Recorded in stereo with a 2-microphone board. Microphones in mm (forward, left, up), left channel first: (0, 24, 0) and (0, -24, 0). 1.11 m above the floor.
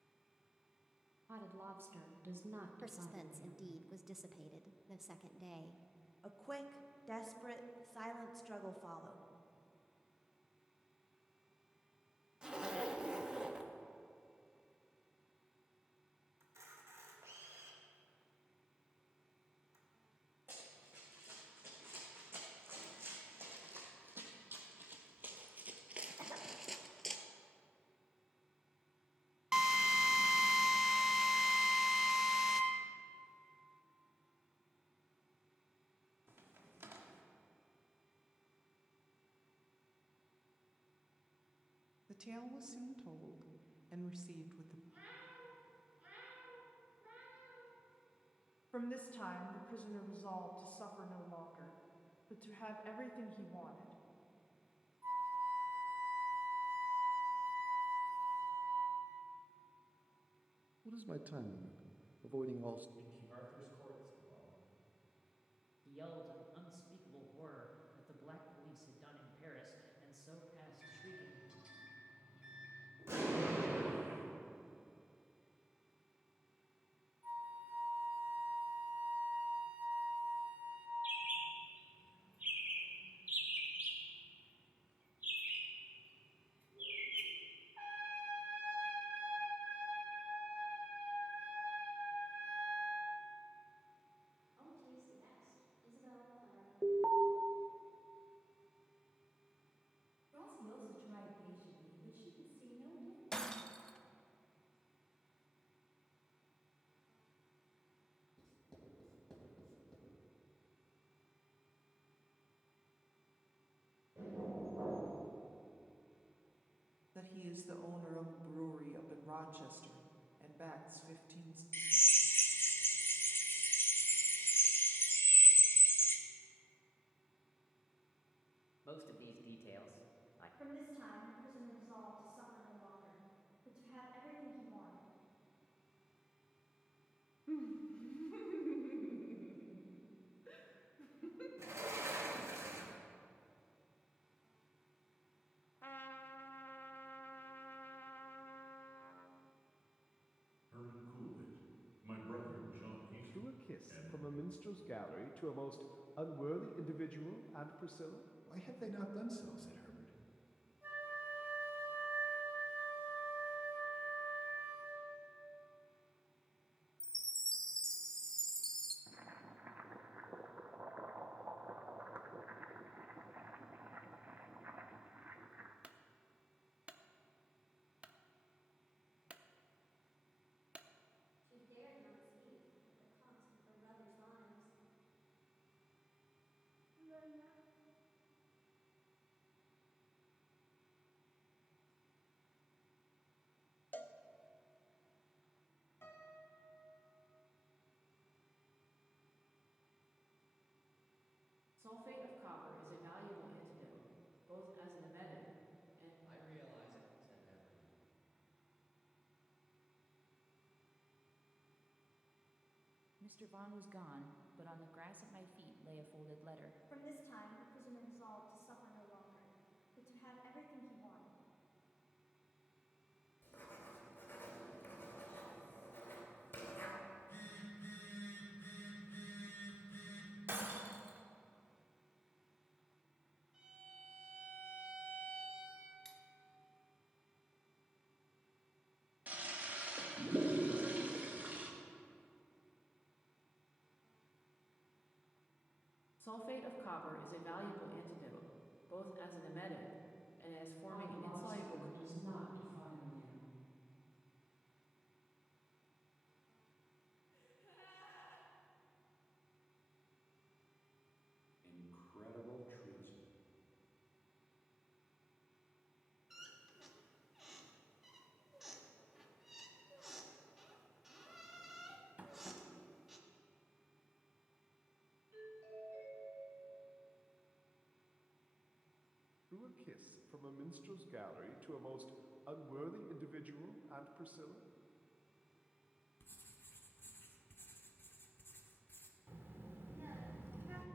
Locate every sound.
1.3 s a woman speaking: 50° right (ahead or behind), 1.3 m
2.8 s a woman speaking: 5° right (ahead or behind), 0.7 m
6.2 s a woman speaking: 5° left (ahead or behind), 1.1 m
12.4 s a zipper: 20° right (ahead or behind), 0.8 m
16.4 s a camera shutter: 70° right (ahead or behind), 1.8 m
20.5 s running footsteps: 50° right (ahead or behind), 5.5 m; by 27.2 s 10° left (ahead or behind), 1.2 m
26.2 s a cough: 75° right (ahead or behind), 1.8 m
29.5 s a drill: 10° right (ahead or behind), 0.9 m
36.3 s a crack: 55° right (ahead or behind), 1.4 m
42.1 s a woman speaking: 15° right (ahead or behind), 0.9 m
44.9 s a cat meowing: 35° right (ahead or behind), 4 m
48.7 s a woman speaking: 30° left (ahead or behind), 1.4 m
55.0 s a flute: 80° right, 2.5 m
60.9 s a man speaking: 35° right (ahead or behind), 0.6 m
63.0 s a man speaking: 20° right (ahead or behind), 4 m
65.8 s a man speaking: 5° right (ahead or behind), 1.2 m
70.7 s a microwave: 20° right (ahead or behind), 4.5 m
73.0 s an explosion: 65° right (ahead or behind), 3.5 m
77.2 s a flute: 40° right (ahead or behind), 1.0 m
81.0 s a bird: 35° right (ahead or behind), 1.7 m
87.8 s a trumpet: 35° right (ahead or behind), 3.5 m
94.6 s a woman speaking: 85° right, 3 m
96.8 s an alarm: 30° right (ahead or behind), 1.2 m
100.3 s a woman speaking: 40° right (ahead or behind), 5 m
103.3 s breaking glass: 15° left (ahead or behind), 0.7 m
108.4 s writing: 10° left (ahead or behind), 3 m
114.2 s knocking: 85° right, 4.5 m
117.2 s a woman speaking: 45° right (ahead or behind), 1.3 m
121.7 s a drill: 50° left (ahead or behind), 0.9 m
128.8 s a man speaking: 60° left (ahead or behind), 1.3 m
130.6 s a woman speaking: 20° right (ahead or behind), 2 m
137.5 s laughter: 25° left (ahead or behind), 1.9 m
141.6 s a sliding door: 70° right (ahead or behind), 1.3 m
145.8 s a trumpet: 45° left (ahead or behind), 0.6 m
150.7 s a man speaking: 50° right (ahead or behind), 4 m
153.1 s a man speaking: 25° left (ahead or behind), 0.6 m
158.5 s a man speaking: 10° left (ahead or behind), 1.7 m
160.8 s a flute: 45° right (ahead or behind), 3 m
167.0 s a chime: 15° left (ahead or behind), 0.8 m
169.1 s boiling: 40° right (ahead or behind), 0.8 m
175.8 s a clunk: 30° right (ahead or behind), 0.6 m
181.4 s a woman speaking: 70° right (ahead or behind), 5 m
187.0 s a child speaking: 45° right (ahead or behind), 1.0 m
193.9 s a cowbell: 40° left (ahead or behind), 0.6 m
196.0 s a piano: 50° left (ahead or behind), 1.5 m
201.8 s a woman speaking: 65° right (ahead or behind), 2.5 m
206.2 s a man speaking: 15° right (ahead or behind), 4.5 m
213.2 s a woman speaking: 35° right (ahead or behind), 0.9 m
216.9 s a woman speaking: 65° left (ahead or behind), 1.9 m
223.4 s writing: 45° left (ahead or behind), 3 m
227.0 s a phone buzzing: 55° left (ahead or behind), 2.5 m
230.5 s breaking glass: 55° right (ahead or behind), 1.6 m
233.5 s a violin: 15° right (ahead or behind), 4.5 m
236.1 s cutlery clinking: 10° left (ahead or behind), 1.1 m
239.3 s a toilet flushing: 35° right (ahead or behind), 1.5 m
246.2 s a woman speaking: 50° left (ahead or behind), 1.6 m
250.9 s a woman speaking: 80° right, 4 m
257.3 s a gasp: 60° left (ahead or behind), 4 m
261.6 s a man speaking: 50° left (ahead or behind), 2 m
266.3 s a squeak: 5° right (ahead or behind), 1.4 m
272.2 s tapping: 35° right (ahead or behind), 1.3 m
275.3 s a doorbell: 75° right (ahead or behind), 4.5 m
279.5 s a man speaking: 30° right (ahead or behind), 0.9 m
286.2 s writing: 50° left (ahead or behind), 1.3 m
289.3 s a child speaking: 55° right (ahead or behind), 1.7 m